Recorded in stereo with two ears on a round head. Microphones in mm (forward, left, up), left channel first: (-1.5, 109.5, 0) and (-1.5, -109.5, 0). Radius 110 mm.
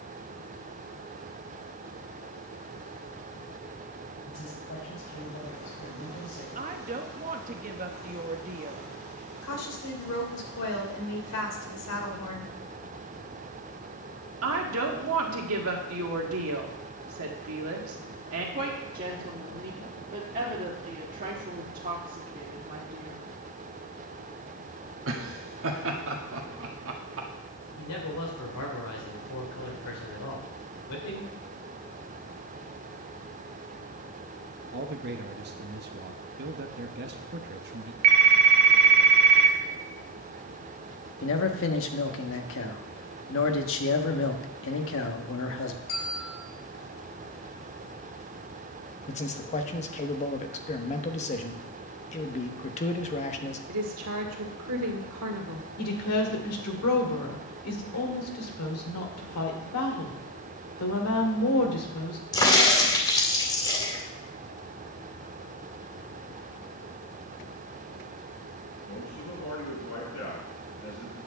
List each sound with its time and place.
4.3 s a man speaking: 60° left (ahead or behind), 5 m
6.5 s a woman speaking: 35° right (ahead or behind), 1.0 m
9.4 s a woman speaking: 80° left, 2.5 m
14.4 s a woman speaking: 65° right (ahead or behind), 1.9 m
18.6 s a woman speaking: 35° right (ahead or behind), 1.3 m
25.1 s laughter: 60° right (ahead or behind), 1.6 m
27.8 s a man speaking: 75° left (ahead or behind), 3.5 m
34.7 s a man speaking: 45° right (ahead or behind), 0.8 m
38.0 s a phone ringing: 75° right (ahead or behind), 1.2 m
41.2 s a man speaking: 60° left (ahead or behind), 1.2 m
45.9 s a bell: 80° left, 3.5 m
49.1 s a man speaking: 30° left (ahead or behind), 0.9 m
53.7 s a woman speaking: 70° right (ahead or behind), 2 m
55.8 s a woman speaking: 70° left (ahead or behind), 2 m
62.3 s a crack: 20° left (ahead or behind), 2 m
68.9 s a man speaking: 85° left, 6.5 m